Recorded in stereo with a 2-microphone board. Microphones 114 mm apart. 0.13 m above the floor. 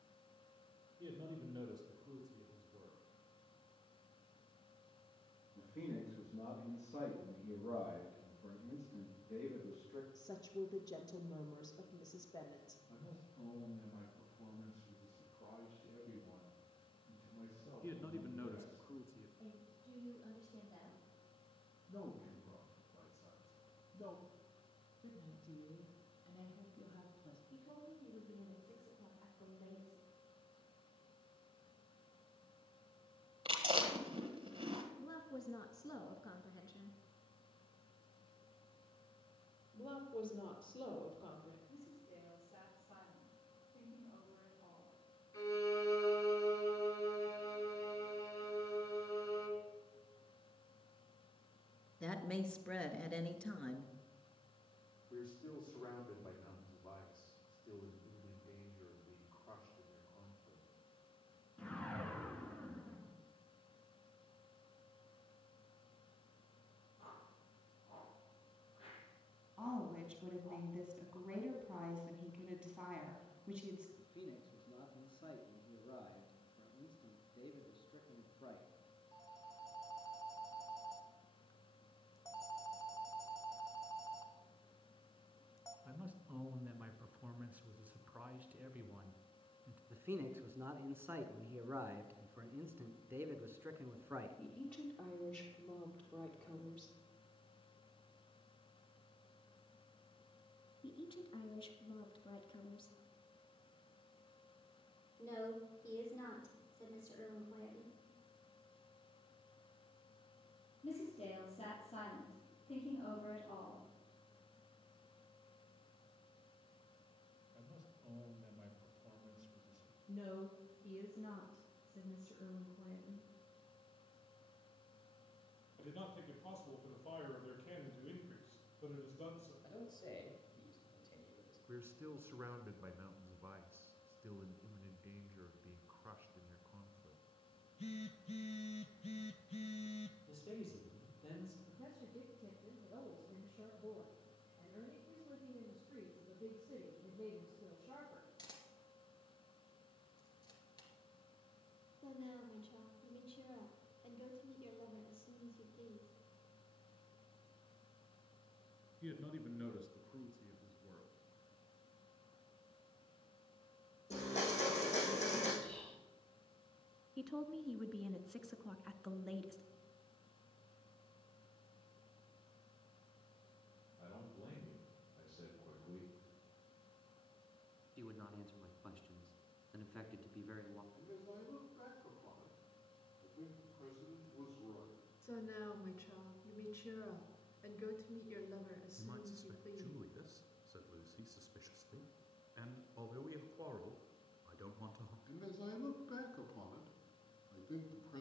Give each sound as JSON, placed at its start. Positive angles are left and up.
{"t": 1.0, "sound": "a man speaking", "side_deg": -35, "distance_m": 2.5}
{"t": 5.5, "sound": "a man speaking", "side_deg": 80, "distance_m": 8.0}
{"t": 10.2, "sound": "a woman speaking", "side_deg": 35, "distance_m": 2.5}
{"t": 12.9, "sound": "a man speaking", "side_deg": 75, "distance_m": 4.5}
{"t": 17.8, "sound": "a man speaking", "side_deg": 20, "distance_m": 1.5}
{"t": 19.4, "sound": "a woman speaking", "side_deg": 30, "distance_m": 6.0}
{"t": 21.9, "sound": "a man speaking", "side_deg": 70, "distance_m": 7.0}
{"t": 25.0, "sound": "a woman speaking", "side_deg": 45, "distance_m": 2.0}
{"t": 27.5, "sound": "a woman speaking", "side_deg": 80, "distance_m": 7.5}
{"t": 33.5, "sound": "chewing", "side_deg": -50, "distance_m": 1.6}
{"t": 35.0, "sound": "a woman speaking", "side_deg": 30, "distance_m": 1.3}
{"t": 39.7, "sound": "a woman speaking", "side_deg": 45, "distance_m": 2.5}
{"t": 41.7, "sound": "a woman speaking", "side_deg": 65, "distance_m": 6.5}
{"t": 45.3, "sound": "a violin", "side_deg": 25, "distance_m": 1.9}
{"t": 52.0, "sound": "a woman speaking", "side_deg": 10, "distance_m": 1.5}
{"t": 55.1, "sound": "a man speaking", "side_deg": 40, "distance_m": 7.0}
{"t": 61.6, "sound": "a whoosh", "side_deg": 10, "distance_m": 1.4}
{"t": 67.0, "sound": "a whoosh", "side_deg": 55, "distance_m": 2.5}
{"t": 69.6, "sound": "a woman speaking", "side_deg": -5, "distance_m": 3.0}
{"t": 74.0, "sound": "a man speaking", "side_deg": 45, "distance_m": 1.9}
{"t": 79.1, "sound": "a phone ringing", "side_deg": 25, "distance_m": 1.0}
{"t": 85.8, "sound": "a man speaking", "side_deg": -15, "distance_m": 1.1}
{"t": 89.9, "sound": "a man speaking", "side_deg": -20, "distance_m": 1.1}
{"t": 94.4, "sound": "a woman speaking", "side_deg": 10, "distance_m": 3.5}
{"t": 100.8, "sound": "a woman speaking", "side_deg": 45, "distance_m": 1.9}
{"t": 105.2, "sound": "a woman speaking", "side_deg": 30, "distance_m": 5.0}
{"t": 110.8, "sound": "a woman speaking", "side_deg": 65, "distance_m": 4.0}
{"t": 117.5, "sound": "a man speaking", "side_deg": -5, "distance_m": 3.0}
{"t": 120.1, "sound": "a woman speaking", "side_deg": 80, "distance_m": 8.0}
{"t": 125.8, "sound": "a man speaking", "side_deg": 70, "distance_m": 4.5}
{"t": 129.6, "sound": "a man speaking", "side_deg": 35, "distance_m": 3.0}
{"t": 131.7, "sound": "a man speaking", "side_deg": -20, "distance_m": 1.1}
{"t": 137.5, "sound": "a phone buzzing", "side_deg": 65, "distance_m": 1.1}
{"t": 140.3, "sound": "a man speaking", "side_deg": 60, "distance_m": 5.0}
{"t": 141.7, "sound": "a woman speaking", "side_deg": 35, "distance_m": 4.5}
{"t": 148.4, "sound": "a camera shutter", "side_deg": 35, "distance_m": 2.5}
{"t": 152.0, "sound": "a woman speaking", "side_deg": 55, "distance_m": 2.5}
{"t": 159.0, "sound": "a man speaking", "side_deg": 10, "distance_m": 2.0}
{"t": 164.1, "sound": "a blender", "side_deg": 75, "distance_m": 5.0}
{"t": 165.6, "sound": "whispering", "side_deg": 10, "distance_m": 4.0}
{"t": 167.2, "sound": "a woman speaking", "side_deg": 0, "distance_m": 1.2}
{"t": 174.0, "sound": "a man speaking", "side_deg": 50, "distance_m": 4.0}
{"t": 178.0, "sound": "a man speaking", "side_deg": 10, "distance_m": 1.7}
{"t": 180.9, "sound": "a man speaking", "side_deg": 70, "distance_m": 7.0}
{"t": 185.2, "sound": "a woman speaking", "side_deg": 25, "distance_m": 1.8}
{"t": 189.0, "sound": "a man speaking", "side_deg": -30, "distance_m": 1.2}
{"t": 195.3, "sound": "a man speaking", "side_deg": 40, "distance_m": 2.0}